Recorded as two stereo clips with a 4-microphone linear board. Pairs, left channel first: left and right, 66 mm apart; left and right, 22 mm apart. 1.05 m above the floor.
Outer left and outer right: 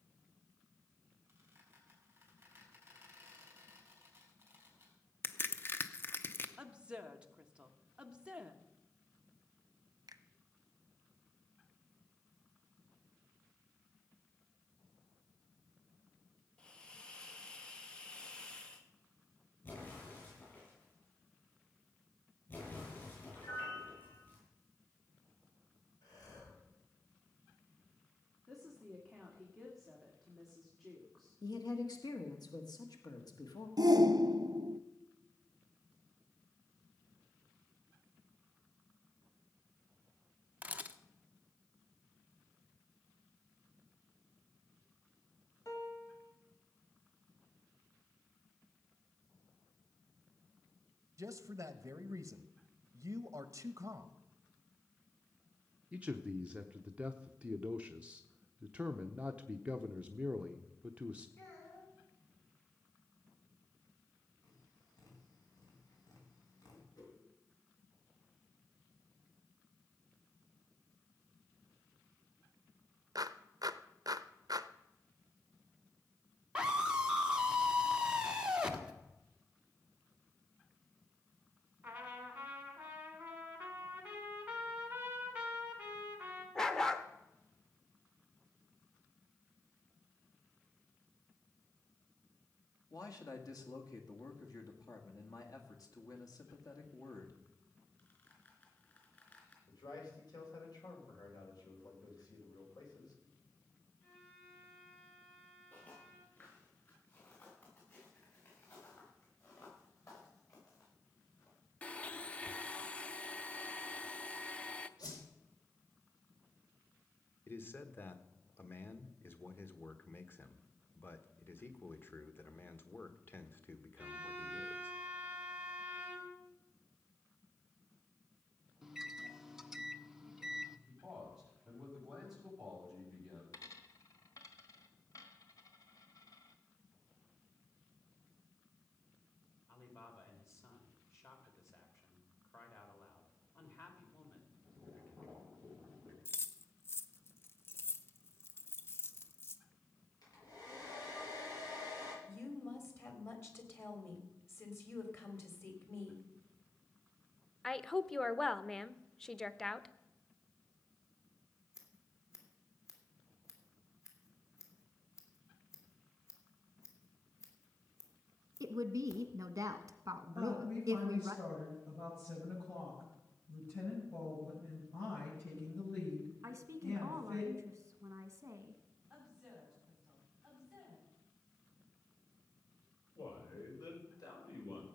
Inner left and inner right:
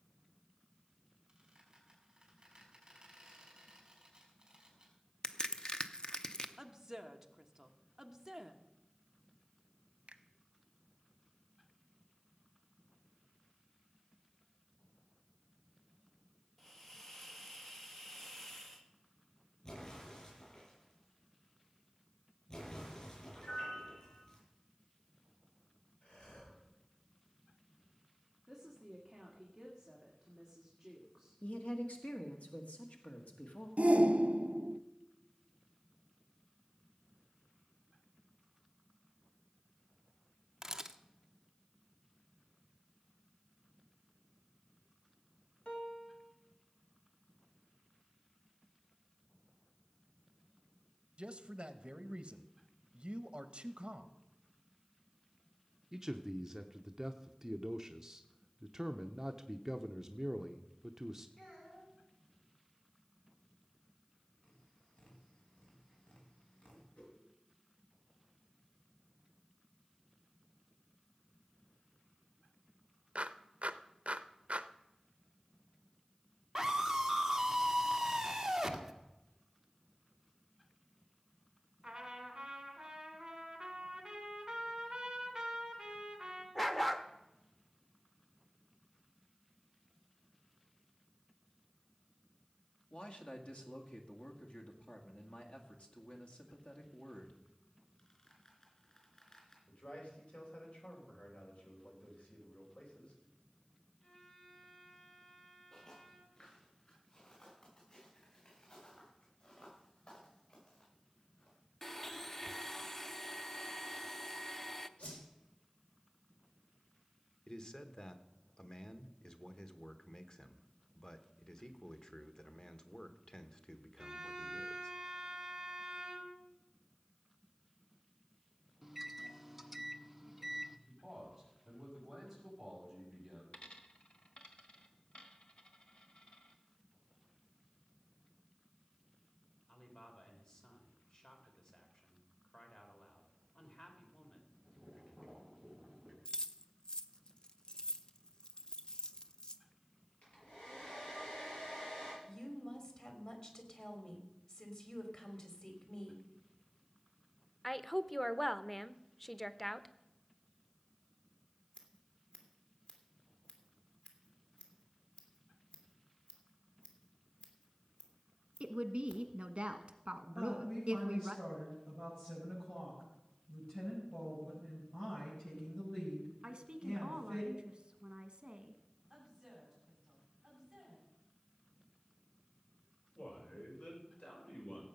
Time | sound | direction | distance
1.3 | a squeak | 30° right (ahead or behind) | 4.5 m
5.2 | a crack | 35° left (ahead or behind) | 0.8 m
6.6 | a woman speaking | 15° right (ahead or behind) | 1.3 m
10.1 | a finger snap | 75° right (ahead or behind) | 0.8 m
16.6 | a hiss | 15° left (ahead or behind) | 1.6 m
19.6 | an explosion | 35° left (ahead or behind) | 8.5 m
23.4 | a piano | 80° left | 6 m
26.0 | breathing | 75° left (ahead or behind) | 7 m
28.5 | a woman speaking | centre (ahead or behind) | 1.9 m
31.4 | a woman speaking | 85° left | 1.5 m
33.8 | a shout | 80° right | 0.6 m
40.6 | a camera shutter | 25° right (ahead or behind) | 0.8 m
45.6 | a piano | 50° left (ahead or behind) | 1.7 m
51.2 | a man speaking | 50° right (ahead or behind) | 1.1 m
55.9 | a man speaking | 20° right (ahead or behind) | 0.7 m
61.4 | a child speaking | 40° left (ahead or behind) | 7 m
64.4 | tapping | 75° left (ahead or behind) | 5 m
66.9 | a whoosh | 80° left | 4 m
73.2 | a clap | 70° right (ahead or behind) | 0.6 m
76.5 | a scream | 15° right (ahead or behind) | 1.9 m
81.8 | a trumpet | 25° right (ahead or behind) | 2.5 m
86.5 | a dog barking | 10° left (ahead or behind) | 0.9 m
92.9 | a man speaking | 70° left (ahead or behind) | 2 m
98.0 | a squeak | 30° left (ahead or behind) | 4 m
99.7 | a man speaking | 85° left | 4.5 m
104.0 | a violin | 60° left (ahead or behind) | 9 m
105.7 | footsteps | 30° left (ahead or behind) | 7 m
111.8 | a blender | 20° left (ahead or behind) | 0.6 m
115.0 | a whoosh | 75° left (ahead or behind) | 3.5 m
117.5 | a man speaking | 35° left (ahead or behind) | 1.2 m
124.0 | a violin | 20° right (ahead or behind) | 2.5 m
128.8 | a microwave | 10° right (ahead or behind) | 0.7 m
130.9 | a man speaking | 5° right (ahead or behind) | 5.5 m
133.5 | a dropped coin | 60° left (ahead or behind) | 1.3 m
139.7 | a man speaking | 45° left (ahead or behind) | 3 m
144.6 | boiling | 25° left (ahead or behind) | 5.5 m
146.2 | keys jangling | 40° left (ahead or behind) | 0.7 m
150.2 | a hair dryer | 80° left | 6.5 m
152.2 | a woman speaking | 40° left (ahead or behind) | 3 m
157.6 | a woman speaking | 10° left (ahead or behind) | 0.6 m
161.7 | scissors | 50° left (ahead or behind) | 2.5 m
168.6 | a woman speaking | 55° right (ahead or behind) | 1.3 m
170.3 | a woman speaking | 35° left (ahead or behind) | 6.5 m
176.4 | a woman speaking | 45° right (ahead or behind) | 1.5 m
179.1 | a woman speaking | 10° right (ahead or behind) | 5.5 m
183.2 | a man speaking | 80° left | 5.5 m